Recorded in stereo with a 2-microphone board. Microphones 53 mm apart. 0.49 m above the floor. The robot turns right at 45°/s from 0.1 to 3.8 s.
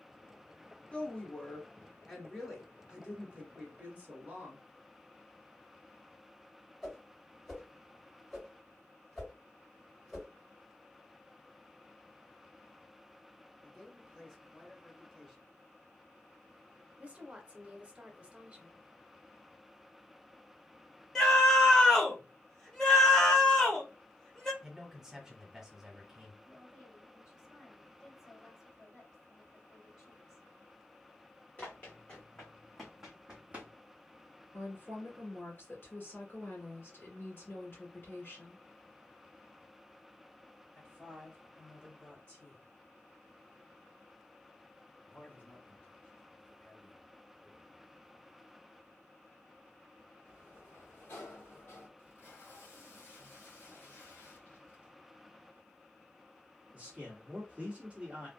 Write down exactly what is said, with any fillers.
Though we were, and really, I didn't think we'd been so long. We gave the place quite a reputation. Mister Watson gave a start of astonishment. No! No! No! I had no conception that vessels ever came. No, he, which is fine, did so less with her lips than with her pretty cheeks. Our informant remarks that to a psychoanalyst it needs no interpretation. At five, another brought tea. Hard was not complete. The skin, more pleasing to the eye.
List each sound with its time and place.
0.9 s a woman speaking: 115° left, 1.3 m; by 4.6 s 115° right, 1.3 m
6.8 s a whoosh: centre (ahead or behind), 2.5 m
13.6 s a man speaking: 5° right (ahead or behind), 0.8 m
17.0 s a woman speaking: 20° right (ahead or behind), 0.9 m
21.1 s a scream: 10° left (ahead or behind), 1.2 m
24.6 s a man speaking: 10° right (ahead or behind), 1.1 m
26.4 s a woman speaking: 5° right (ahead or behind), 2 m
31.6 s running footsteps: 25° left (ahead or behind), 2.5 m; by 33.7 s 35° right (ahead or behind), 1.4 m
34.5 s a woman speaking: 45° left (ahead or behind), 2 m
40.8 s a woman speaking: 25° left (ahead or behind), 2.5 m
45.1 s a man speaking: 30° left (ahead or behind), 1.5 m
50.2 s a sliding door: 35° left (ahead or behind), 2.5 m
52.0 s tape being pulled: 35° left (ahead or behind), 1.9 m
56.7 s a man speaking: 20° right (ahead or behind), 1.3 m